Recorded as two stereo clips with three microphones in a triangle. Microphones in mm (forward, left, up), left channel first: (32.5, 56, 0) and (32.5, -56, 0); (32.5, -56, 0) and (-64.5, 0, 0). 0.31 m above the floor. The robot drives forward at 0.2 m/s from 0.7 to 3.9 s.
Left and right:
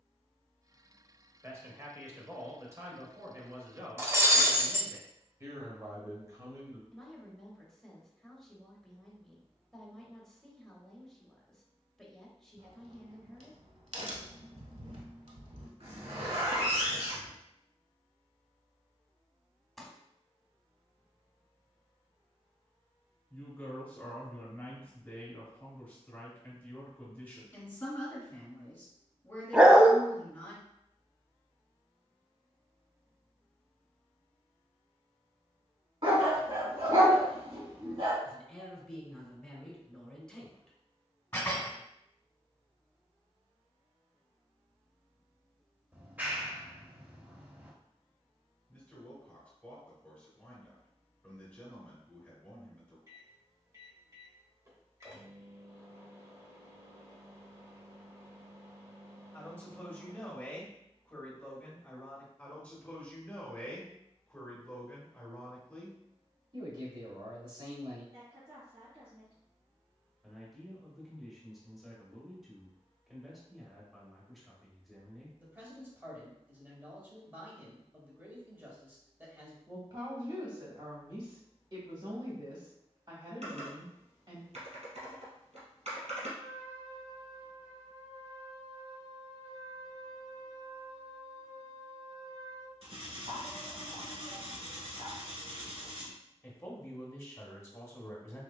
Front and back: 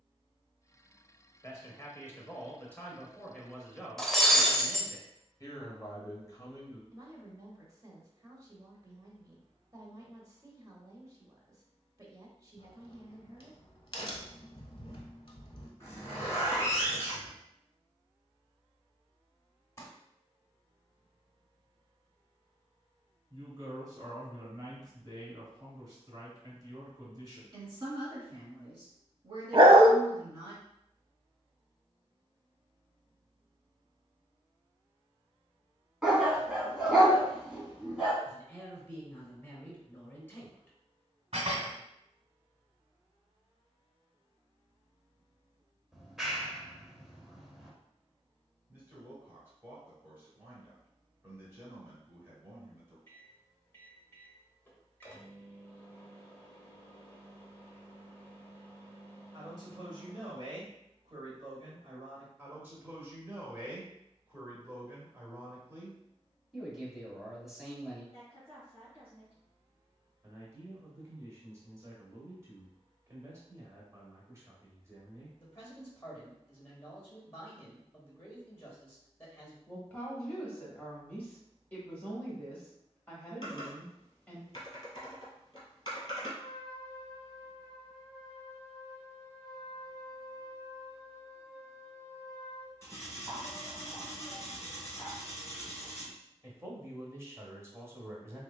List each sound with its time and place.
1.4 s a man speaking: 50° right, 1.0 m; by 5.0 s 110° right, 0.9 m
4.0 s breaking glass: 110° right, 0.7 m
5.4 s a man speaking: 60° right, 1.1 m
6.9 s a woman speaking: 175° left, 1.0 m
12.6 s a crack: 75° right, 0.9 m
15.8 s a zipper: 95° right, 1.8 m
19.8 s crumpling: 5° left, 0.9 m
23.3 s a woman speaking: 150° left, 1.7 m
27.5 s a woman speaking: 140° left, 1.4 m
29.5 s a dog barking: 170° right, 0.5 m
36.0 s a dog barking: 125° right, 1.1 m
38.2 s a man speaking: 15° left, 1.1 m
41.3 s dishes clattering: 155° left, 1.3 m
45.9 s a clap: 130° right, 0.8 m
48.7 s a man speaking: 135° left, 1.5 m
53.1 s a microwave: 75° right, 1.0 m
59.3 s a man speaking: 150° left, 1.1 m
62.4 s a man speaking: 140° left, 1.2 m
66.5 s a man speaking: 125° right, 1.7 m
68.1 s a woman speaking: 95° right, 1.9 m
70.2 s a man speaking: straight behind, 1.1 m
75.4 s a man speaking: 55° right, 1.1 m
79.7 s a woman speaking: 95° right, 2.0 m
83.4 s typing on a keyboard: 80° right, 1.8 m
86.4 s a trumpet: 120° right, 1.7 m
92.8 s cutlery clinking: 90° right, 1.6 m
96.4 s a man speaking: 115° left, 1.0 m